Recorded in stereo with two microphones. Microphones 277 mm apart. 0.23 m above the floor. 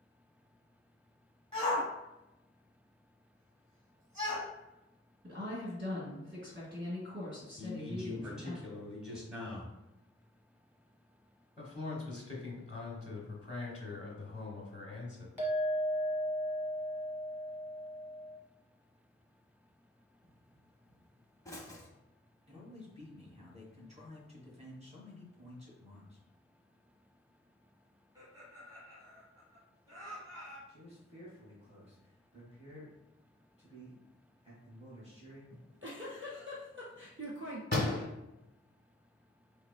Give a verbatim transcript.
But I have done with expecting any course of steady leading. You particularly just now. But Florence was sticking on to the proprietor of the home of her ancestors. It always beat me how they contrive to defend so many points at once. She was fearfully close, but appeared to be at the motor's steering. You're quite...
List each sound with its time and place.
1.5 s a shout: 20° left (ahead or behind), 1.8 m
5.2 s a woman speaking: 40° right (ahead or behind), 2.0 m
7.6 s a man speaking: centre (ahead or behind), 1.8 m
11.6 s a man speaking: 25° left (ahead or behind), 1.1 m
15.4 s a clink: 5° right (ahead or behind), 1.0 m
20.2 s a pop: 10° left (ahead or behind), 0.8 m
22.5 s a man speaking: 25° right (ahead or behind), 1.4 m
28.1 s laughter: 15° right (ahead or behind), 1.3 m
30.7 s a man speaking: 25° right (ahead or behind), 1.5 m
35.5 s a giggle: 50° right (ahead or behind), 1.6 m
37.7 s a door slam: 35° left (ahead or behind), 1.2 m